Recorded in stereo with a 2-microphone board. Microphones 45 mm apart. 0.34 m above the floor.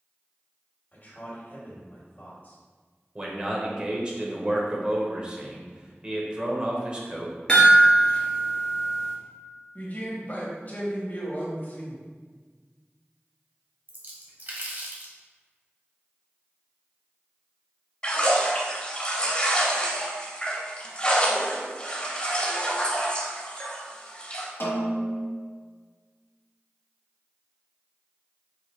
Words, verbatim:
When not engaged in the work of overseeing, he had thrown off his coat. Begin by telling me one thing.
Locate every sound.
0.9 s a man speaking: 45° left (ahead or behind), 1.9 m
3.1 s a man speaking: 20° right (ahead or behind), 0.8 m
7.5 s a chime: 25° left (ahead or behind), 1.5 m
9.8 s a man speaking: 40° left (ahead or behind), 1.4 m
13.9 s a splash: 45° right (ahead or behind), 0.9 m
18.0 s a splash: 25° left (ahead or behind), 0.7 m
24.6 s a snare drum: 60° left (ahead or behind), 1.2 m